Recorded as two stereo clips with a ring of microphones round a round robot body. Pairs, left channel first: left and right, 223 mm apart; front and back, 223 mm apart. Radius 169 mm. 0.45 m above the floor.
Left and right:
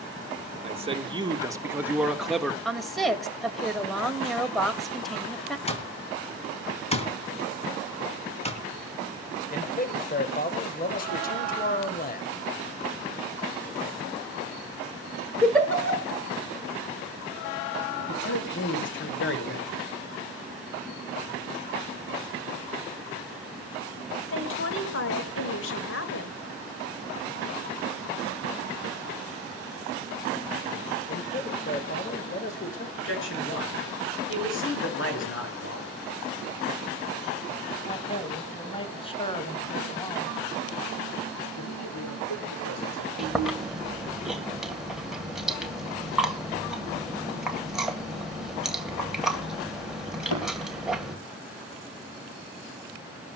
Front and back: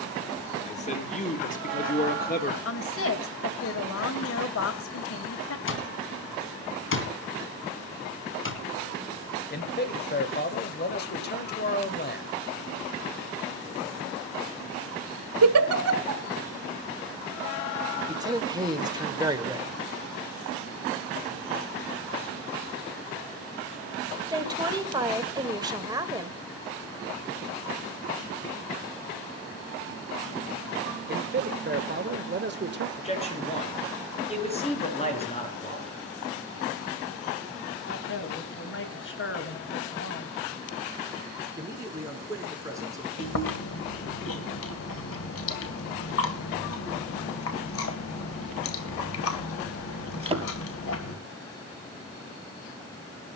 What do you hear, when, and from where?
0.6 s a man speaking: 45° right, 1.8 m; by 2.5 s 5° left, 1.8 m
2.6 s a woman speaking: straight ahead, 2.5 m
5.7 s an alarm clock: 30° left, 3.5 m
9.5 s a man speaking: 40° left, 2 m
15.4 s a giggle: 175° left, 1.5 m
18.1 s a man speaking: 110° left, 2.5 m
24.3 s a woman speaking: 110° left, 2.5 m
31.1 s a man speaking: 145° left, 1.4 m
33.0 s a man speaking: 60° left, 7 m
37.9 s a man speaking: 25° left, 4 m
41.6 s a man speaking: 105° left, 5.5 m
43.2 s chewing: straight ahead, 2 m
50.2 s a thud: 115° left, 3.5 m